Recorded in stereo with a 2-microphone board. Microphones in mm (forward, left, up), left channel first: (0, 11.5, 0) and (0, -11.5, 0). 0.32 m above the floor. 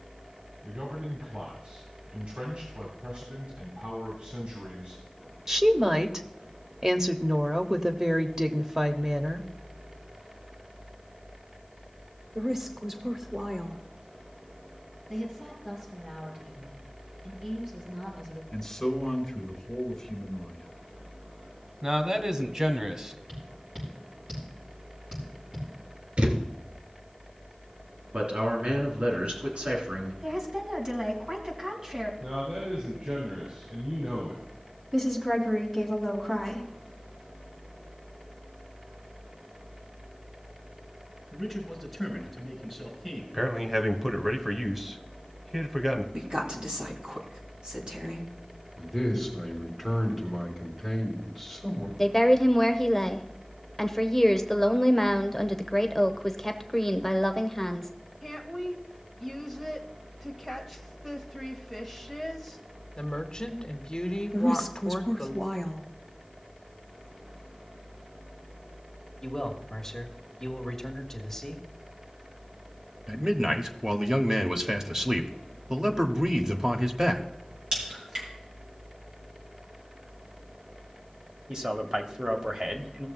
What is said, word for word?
The governing class, entrenched by precedent and power of centuries. She might, answered Nora with a very dignified manner. The risk was worthwhile. They had sat thus for an hour together, and Eames was not as rich. And so on through the whole of human life. Now that isn't generous. But our man of letters quit ciphering. There has been no delay, quite the contrary. Now that isn't generous, and you know it. Missus Gregory gave a low cry. Richard was determined to make himself king. Apparently, having put it ready for use, he had forgotten. We've got to decide quick, said Terry. This I returned to my companions somewhat. They buried him where he lay, and for years the lonely mound under the great oak was kept green by loving hands. Can't we use it to catch the three fishes? The merchant and Beauty the risk was worthwhile. You will, Mercer. You will return her to the sea? At midnight, while the young man was fast asleep, the leper breathed upon his back. He saw the pike throw up her head and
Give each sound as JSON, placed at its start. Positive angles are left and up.
{"t": 0.6, "sound": "a man speaking", "side_deg": -60, "distance_m": 2.5}
{"t": 5.5, "sound": "a woman speaking", "side_deg": -20, "distance_m": 0.9}
{"t": 12.3, "sound": "a woman speaking", "side_deg": -15, "distance_m": 0.9}
{"t": 15.1, "sound": "a woman speaking", "side_deg": -30, "distance_m": 5.5}
{"t": 18.5, "sound": "a man speaking", "side_deg": 10, "distance_m": 2.5}
{"t": 21.8, "sound": "a man speaking", "side_deg": -25, "distance_m": 1.3}
{"t": 23.3, "sound": "tapping", "side_deg": -25, "distance_m": 5.5}
{"t": 26.2, "sound": "a thud", "side_deg": -75, "distance_m": 1.7}
{"t": 28.1, "sound": "a man speaking", "side_deg": -70, "distance_m": 3.0}
{"t": 30.2, "sound": "a woman speaking", "side_deg": -30, "distance_m": 2.5}
{"t": 32.2, "sound": "a man speaking", "side_deg": -75, "distance_m": 4.0}
{"t": 34.9, "sound": "a woman speaking", "side_deg": -10, "distance_m": 3.0}
{"t": 41.3, "sound": "a man speaking", "side_deg": -5, "distance_m": 4.5}
{"t": 43.3, "sound": "a man speaking", "side_deg": -5, "distance_m": 1.2}
{"t": 46.1, "sound": "a woman speaking", "side_deg": -45, "distance_m": 2.5}
{"t": 48.8, "sound": "a man speaking", "side_deg": -10, "distance_m": 3.5}
{"t": 52.0, "sound": "a woman speaking", "side_deg": 15, "distance_m": 0.9}
{"t": 58.2, "sound": "a woman speaking", "side_deg": -5, "distance_m": 1.5}
{"t": 63.0, "sound": "a woman speaking", "side_deg": 40, "distance_m": 1.1}
{"t": 64.3, "sound": "a woman speaking", "side_deg": -5, "distance_m": 1.5}
{"t": 69.2, "sound": "a man speaking", "side_deg": 15, "distance_m": 1.4}
{"t": 73.1, "sound": "a man speaking", "side_deg": -20, "distance_m": 1.0}
{"t": 77.7, "sound": "a crack", "side_deg": -35, "distance_m": 4.5}
{"t": 81.5, "sound": "a man speaking", "side_deg": -35, "distance_m": 1.6}